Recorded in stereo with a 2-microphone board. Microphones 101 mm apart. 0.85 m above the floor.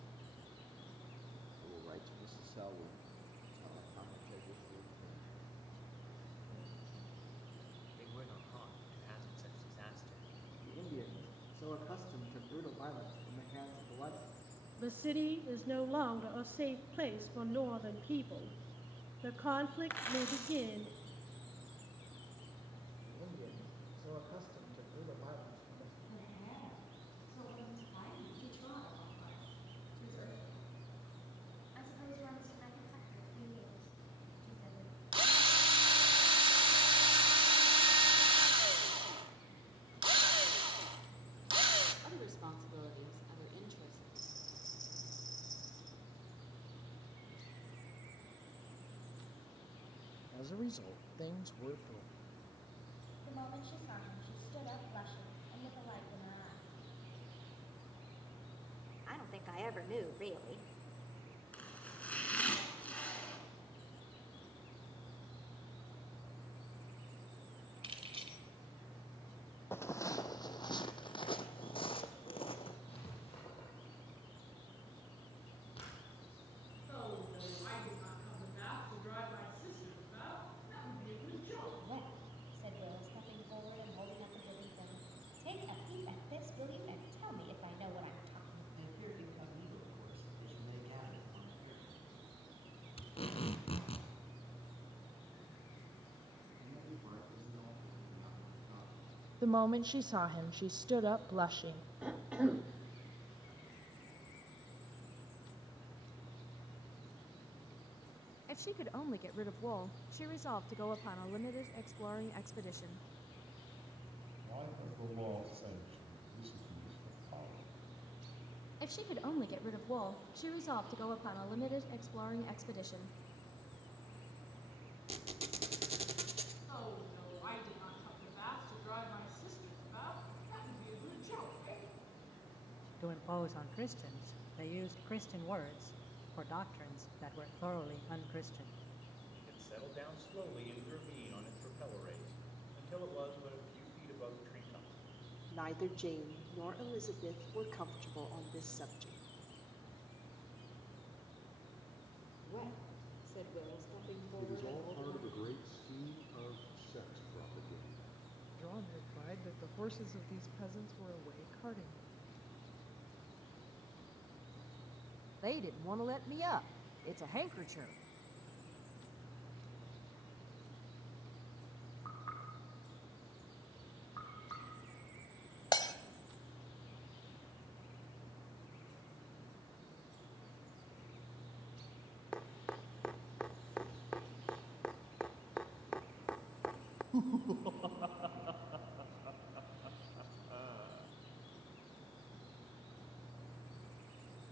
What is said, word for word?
I will write to Missus Selwyn, tell her how much I wish you were here. They were not caught in hazard such disaster. The Indians, so accustomed to brutal violence from the hands of the whites. The city is no longer a safe place for northern people. The conflict may begin. The Indians, so accustomed to brutal violence from the The hair, so untidy to try on us. Too early. I suppose you are Mister Beckett Tucker, three years, she said with other responsibilities, other interests. As a result, things were broken. The moment she saw him, she stood up, blushing, and with a light in her eye. I don't think I ever knew, really. Oh, no, I did not come to Bath to drive my sister to Bath. That would be a good joke. Well, said Will, stepping forward and holding up a dripping film. Take a peep at this, will you, and tell me if I know what I'm talking about. It appears incognito, of course. Fish Lake Cabin on the pier. The moment she saw him, she stood up, blushing. If she could only get rid of wool, she resolved to go upon a limited exploring expedition. Why has the law sanctioned this abuse of power? If she could only get rid of wool, she resolved to go upon a limited exploring expedition. Oh, no, I did not come to Bath to drive my sister to Bath. That would be a good joke, eh? To impose on Christians, they used Christian words for doctrines that were thoroughly unchristian. It settled down slowly into the ravine on its propeller race, until it was but a few feet above the treetops. Neither Jane nor Elizabeth were comfortable on this subject. Well, said Will, stepping forward. It is all part of a great scheme of sex propaganda. John replied that the horses of these peasants were away carting. They didn't want to let me up. It's a handkerchief.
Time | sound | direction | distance
1.6 | a man speaking | 35° right (ahead or behind) | 2 m
8.0 | a man speaking | 5° left (ahead or behind) | 3.5 m
10.6 | a man speaking | 25° left (ahead or behind) | 2.5 m
14.8 | a woman speaking | 20° right (ahead or behind) | 1.7 m
19.9 | a dropped coin | 20° left (ahead or behind) | 3.5 m
23.1 | a man speaking | 50° right (ahead or behind) | 3.5 m
26.1 | a woman speaking | 85° left | 9 m
28.4 | a woman speaking | 55° left (ahead or behind) | 9 m
31.8 | a woman speaking | 10° left (ahead or behind) | 7.5 m
35.1 | a drill | 60° right (ahead or behind) | 1.5 m
42.0 | a woman speaking | 45° right (ahead or behind) | 3.5 m
44.1 | a bell | 45° left (ahead or behind) | 2.5 m
50.3 | a man speaking | 40° left (ahead or behind) | 0.6 m
53.3 | a woman speaking | 55° left (ahead or behind) | 5.5 m
59.1 | a woman speaking | 5° right (ahead or behind) | 2 m
61.5 | chopping | 15° left (ahead or behind) | 4 m
67.8 | keys jangling | 70° right (ahead or behind) | 3 m
69.7 | footsteps | 20° left (ahead or behind) | 1.1 m
72.9 | writing | 70° left (ahead or behind) | 9.5 m
76.9 | a woman speaking | 20° left (ahead or behind) | 10 m
81.8 | a woman speaking | 80° right | 4.5 m
88.8 | a man speaking | 75° right (ahead or behind) | 8.5 m
93.0 | tape being pulled | 75° left (ahead or behind) | 2 m
96.6 | a man speaking | 50° right (ahead or behind) | 9 m
99.4 | a woman speaking | 45° right (ahead or behind) | 0.8 m
102.0 | a cough | 15° right (ahead or behind) | 1.3 m
108.5 | a woman speaking | 30° left (ahead or behind) | 0.5 m
114.5 | a man speaking | 75° right (ahead or behind) | 5.5 m
118.8 | a woman speaking | 40° left (ahead or behind) | 1.7 m
125.1 | a squeak | 85° right | 1.3 m
126.7 | a woman speaking | 35° left (ahead or behind) | 8 m
133.0 | a man speaking | 25° left (ahead or behind) | 1.0 m
139.4 | a man speaking | 5° left (ahead or behind) | 4.5 m
145.5 | a woman speaking | 5° left (ahead or behind) | 1.9 m
152.4 | a woman speaking | 80° left | 2.5 m
154.4 | a man speaking | 60° left (ahead or behind) | 2.0 m
158.6 | a woman speaking | 10° left (ahead or behind) | 1.1 m
165.4 | a woman speaking | 35° right (ahead or behind) | 0.6 m
172.1 | knocking | 45° left (ahead or behind) | 5.5 m
175.7 | breaking glass | 45° left (ahead or behind) | 1.3 m
182.3 | dripping | 10° left (ahead or behind) | 0.8 m
187.1 | laughter | 50° right (ahead or behind) | 0.7 m